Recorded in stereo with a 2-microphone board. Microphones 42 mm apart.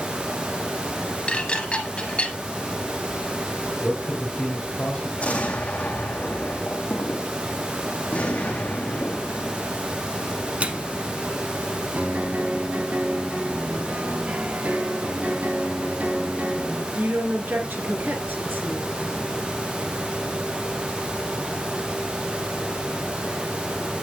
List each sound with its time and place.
1.3 s dishes clattering: 25° left (ahead or behind), 1.7 m
3.8 s a man speaking: 25° left (ahead or behind), 3 m
5.2 s an explosion: 30° left (ahead or behind), 1.9 m
10.6 s a microwave: 30° right (ahead or behind), 1.0 m
11.9 s a piano: 40° right (ahead or behind), 0.8 m
16.9 s a woman speaking: 50° right (ahead or behind), 2 m